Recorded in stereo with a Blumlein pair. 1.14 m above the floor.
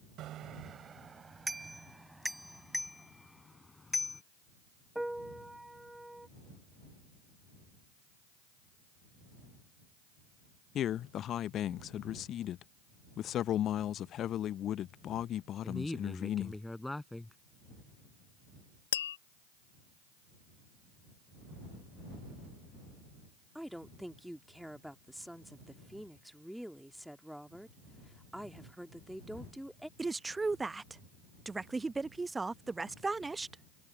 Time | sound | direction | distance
0.2 | a bicycle bell | 35° right | ?
5.0 | a piano | 5° right | ?
10.8 | a man speaking | 30° left | ?
15.6 | a woman speaking | 5° left | ?
18.9 | tapping | 60° left | ?
23.6 | a woman speaking | straight ahead | ?
30.0 | a woman speaking | 10° right | ?